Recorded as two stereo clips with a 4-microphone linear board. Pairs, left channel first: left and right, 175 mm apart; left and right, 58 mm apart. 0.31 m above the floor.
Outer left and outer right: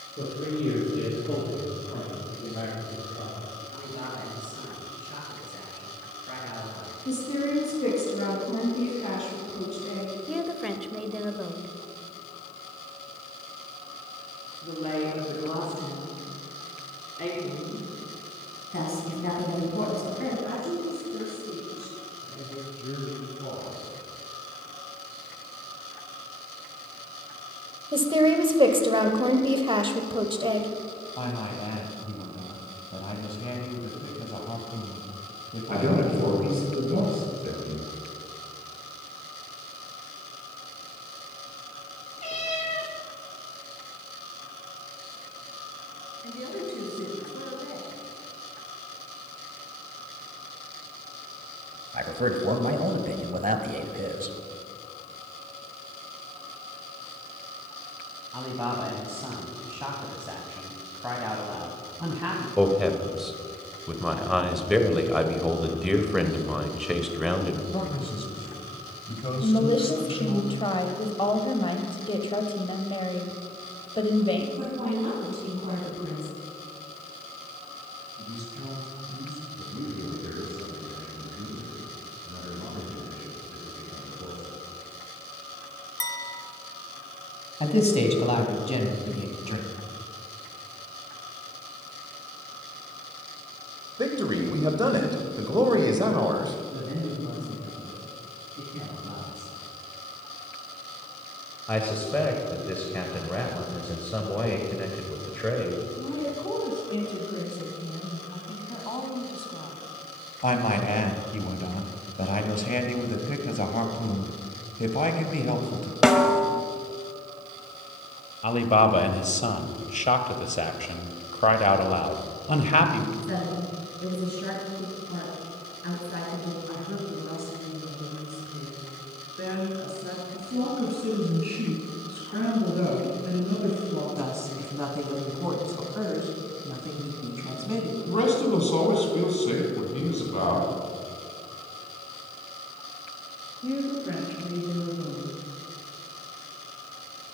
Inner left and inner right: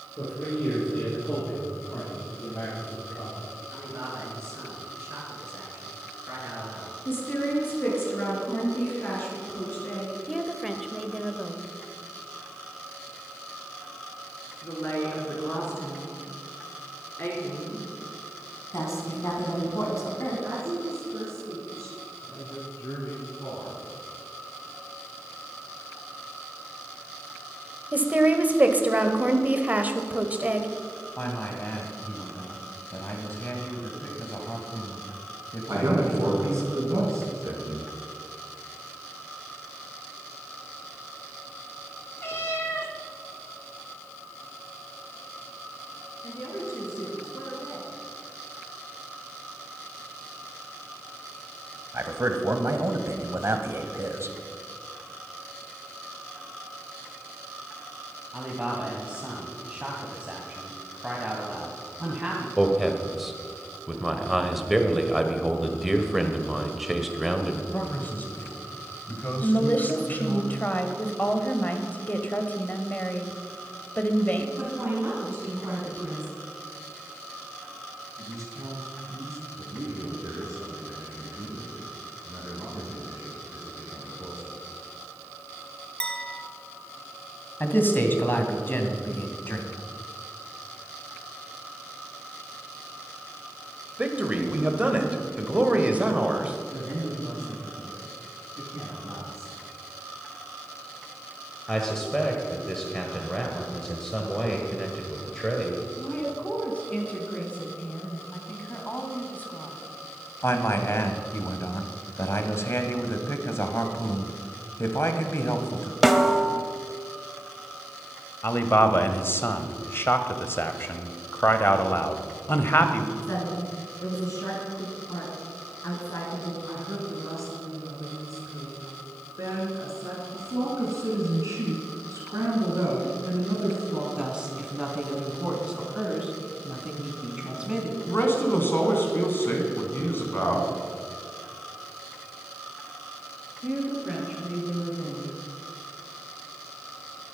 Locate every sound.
0.2 s a man speaking: 45° left (ahead or behind), 7 m; by 3.4 s 30° left (ahead or behind), 9.5 m
3.7 s a man speaking: 50° right (ahead or behind), 5.5 m
7.0 s a woman speaking: 40° left (ahead or behind), 5 m
10.3 s a woman speaking: centre (ahead or behind), 1.0 m
14.6 s a woman speaking: 45° left (ahead or behind), 4.5 m
18.7 s a woman speaking: 65° left (ahead or behind), 3 m
20.4 s a woman speaking: 60° right (ahead or behind), 6 m
22.2 s a man speaking: 55° left (ahead or behind), 4 m
27.9 s a woman speaking: 30° right (ahead or behind), 1.2 m
31.1 s a man speaking: 35° left (ahead or behind), 1.9 m
35.7 s a man speaking: 60° right (ahead or behind), 3.5 m
42.2 s a cat meowing: 40° left (ahead or behind), 2 m
46.2 s a woman speaking: 70° left (ahead or behind), 4 m
51.9 s a man speaking: 50° right (ahead or behind), 1.3 m
58.3 s a man speaking: 15° right (ahead or behind), 2 m
62.6 s a man speaking: centre (ahead or behind), 1.0 m
67.7 s a man speaking: 30° left (ahead or behind), 1.8 m
69.4 s a woman speaking: 30° left (ahead or behind), 1.4 m
74.6 s a woman speaking: 40° right (ahead or behind), 2.5 m
78.2 s a man speaking: 70° right (ahead or behind), 6 m
79.5 s a man speaking: 65° right (ahead or behind), 4 m
86.0 s a clink: 20° left (ahead or behind), 0.8 m
87.6 s a man speaking: 35° left (ahead or behind), 1.8 m
94.0 s a man speaking: 25° right (ahead or behind), 1.5 m
96.7 s a man speaking: 50° right (ahead or behind), 6 m
101.7 s a man speaking: 10° left (ahead or behind), 1.5 m
106.0 s a woman speaking: 25° left (ahead or behind), 2.5 m
108.3 s a woman speaking: 30° left (ahead or behind), 2 m
110.4 s a man speaking: 50° left (ahead or behind), 1.5 m
116.0 s a snare drum: 5° right (ahead or behind), 1.0 m
118.4 s a man speaking: 45° left (ahead or behind), 1.1 m
123.2 s a woman speaking: 65° left (ahead or behind), 3.5 m
126.7 s a woman speaking: 70° right (ahead or behind), 4 m
130.3 s a woman speaking: 70° right (ahead or behind), 2.5 m
134.2 s a woman speaking: 15° right (ahead or behind), 2.5 m
138.1 s a man speaking: 40° left (ahead or behind), 3 m
143.6 s a woman speaking: 15° right (ahead or behind), 5.5 m